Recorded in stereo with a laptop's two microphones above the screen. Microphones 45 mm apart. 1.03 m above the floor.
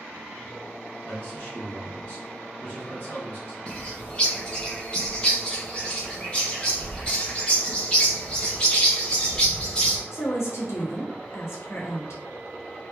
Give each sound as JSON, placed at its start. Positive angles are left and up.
{"t": 1.0, "sound": "a man speaking", "side_deg": 30, "distance_m": 1.4}
{"t": 3.7, "sound": "a bird", "side_deg": 20, "distance_m": 0.7}
{"t": 10.1, "sound": "a woman speaking", "side_deg": 70, "distance_m": 1.1}